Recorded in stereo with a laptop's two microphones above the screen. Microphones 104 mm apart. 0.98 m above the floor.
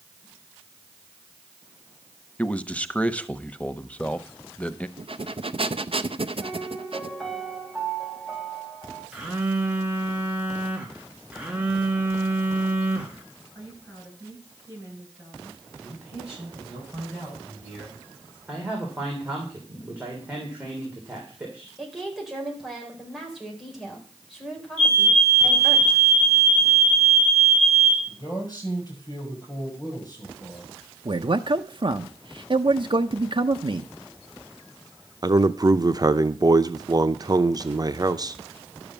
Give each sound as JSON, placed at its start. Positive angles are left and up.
{"t": 2.4, "sound": "a man speaking", "side_deg": 15, "distance_m": 1.0}
{"t": 5.0, "sound": "breathing", "side_deg": -60, "distance_m": 0.5}
{"t": 6.4, "sound": "a piano", "side_deg": 0, "distance_m": 3.5}
{"t": 9.1, "sound": "a phone buzzing", "side_deg": -10, "distance_m": 1.5}
{"t": 13.6, "sound": "a woman speaking", "side_deg": 25, "distance_m": 9.5}
{"t": 15.8, "sound": "a man speaking", "side_deg": -5, "distance_m": 6.5}
{"t": 18.5, "sound": "a man speaking", "side_deg": -15, "distance_m": 2.5}
{"t": 21.8, "sound": "a woman speaking", "side_deg": -5, "distance_m": 4.0}
{"t": 24.8, "sound": "a fire alarm", "side_deg": -50, "distance_m": 5.0}
{"t": 28.1, "sound": "a man speaking", "side_deg": 35, "distance_m": 8.0}
{"t": 31.1, "sound": "a man speaking", "side_deg": -50, "distance_m": 0.7}
{"t": 35.2, "sound": "a man speaking", "side_deg": -35, "distance_m": 0.7}